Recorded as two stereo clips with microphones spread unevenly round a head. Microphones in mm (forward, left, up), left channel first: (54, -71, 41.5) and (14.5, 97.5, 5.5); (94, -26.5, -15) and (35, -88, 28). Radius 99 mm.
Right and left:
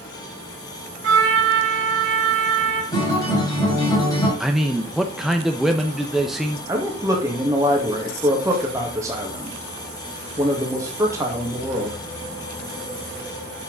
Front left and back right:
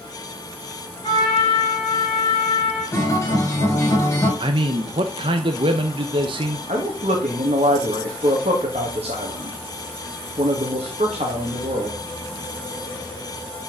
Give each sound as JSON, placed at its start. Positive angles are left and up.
{"t": 1.0, "sound": "a trumpet", "azimuth_deg": 115, "distance_m": 2.5}
{"t": 2.9, "sound": "a guitar", "azimuth_deg": -10, "distance_m": 4.0}
{"t": 4.4, "sound": "a man speaking", "azimuth_deg": -165, "distance_m": 0.7}
{"t": 6.7, "sound": "a man speaking", "azimuth_deg": 175, "distance_m": 1.8}